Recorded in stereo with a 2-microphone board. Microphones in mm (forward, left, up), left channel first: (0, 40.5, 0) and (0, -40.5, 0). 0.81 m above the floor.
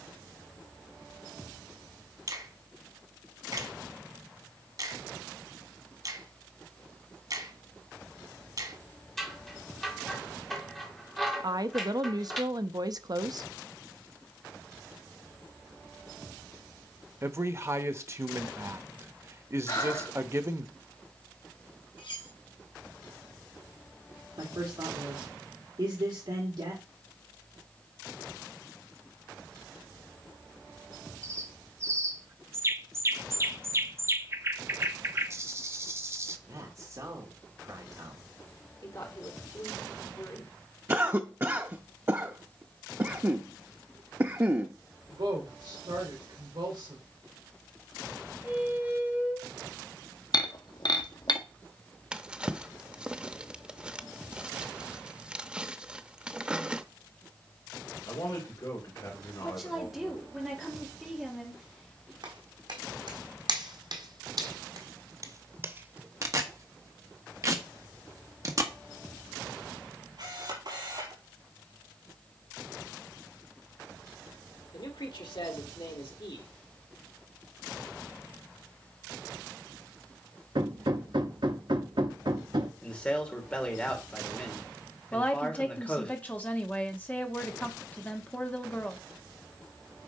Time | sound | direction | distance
2.3 | a finger snap | 50° right (ahead or behind) | 1.4 m
9.2 | scissors | 5° left (ahead or behind) | 2.5 m
11.4 | a woman speaking | 50° right (ahead or behind) | 0.6 m
17.2 | a man speaking | 35° right (ahead or behind) | 0.8 m
19.7 | breathing | 60° left (ahead or behind) | 2.5 m
22.0 | cutlery clinking | 65° left (ahead or behind) | 1.0 m
24.4 | a man speaking | 60° right (ahead or behind) | 2 m
31.2 | a bird | 35° right (ahead or behind) | 0.7 m
36.5 | a man speaking | 45° right (ahead or behind) | 1.9 m
38.8 | a woman speaking | 45° left (ahead or behind) | 3 m
40.9 | a cough | 30° right (ahead or behind) | 0.6 m
45.1 | a woman speaking | 65° right (ahead or behind) | 3.5 m
48.4 | a squeak | 25° right (ahead or behind) | 2 m
50.3 | breaking glass | 60° left (ahead or behind) | 1.5 m
52.1 | a drawer | 10° right (ahead or behind) | 0.6 m
58.1 | a man speaking | 55° left (ahead or behind) | 2.5 m
59.4 | a woman speaking | centre (ahead or behind) | 2 m
62.2 | footsteps | 65° right (ahead or behind) | 3 m
66.2 | tearing paper | 40° right (ahead or behind) | 1.2 m
70.2 | a camera shutter | 55° right (ahead or behind) | 5.5 m
74.7 | a man speaking | 75° left (ahead or behind) | 1.6 m
80.5 | hammering | 70° right (ahead or behind) | 0.9 m
82.8 | a man speaking | 15° left (ahead or behind) | 2 m
85.1 | a woman speaking | 20° left (ahead or behind) | 1.3 m